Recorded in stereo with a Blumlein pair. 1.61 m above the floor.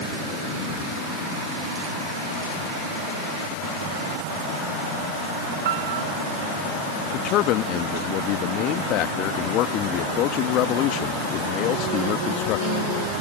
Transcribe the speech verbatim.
The turbine engine will be the main factor in working the approaching revolution with mail steamer construction.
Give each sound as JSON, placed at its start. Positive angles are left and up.
{"t": 5.7, "sound": "a piano", "azimuth_deg": -55}
{"t": 7.1, "sound": "a man speaking", "azimuth_deg": 35}